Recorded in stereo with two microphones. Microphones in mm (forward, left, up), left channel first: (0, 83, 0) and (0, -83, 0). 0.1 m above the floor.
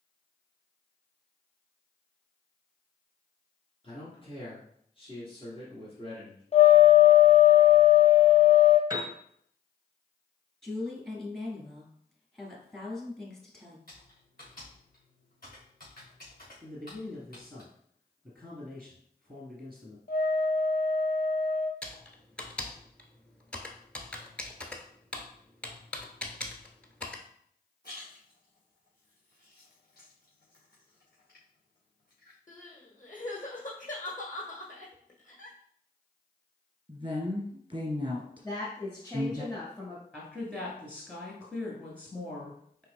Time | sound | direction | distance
3.8 | a man speaking | 35° left (ahead or behind) | 2.0 m
6.5 | a flute | 50° left (ahead or behind) | 0.5 m
8.9 | a piano | 20° right (ahead or behind) | 1.2 m
10.6 | a woman speaking | centre (ahead or behind) | 1.7 m
13.9 | typing on a keyboard | 65° left (ahead or behind) | 3 m
16.6 | a man speaking | 5° left (ahead or behind) | 1.3 m
20.1 | a flute | 70° left (ahead or behind) | 0.6 m
21.8 | typing on a keyboard | 5° left (ahead or behind) | 0.7 m
27.8 | a splash | 70° left (ahead or behind) | 2.5 m
32.5 | crying | 55° left (ahead or behind) | 1.3 m
36.9 | a woman speaking | 30° right (ahead or behind) | 1.4 m
38.4 | a woman speaking | 20° left (ahead or behind) | 2 m
40.1 | a woman speaking | 5° left (ahead or behind) | 1.3 m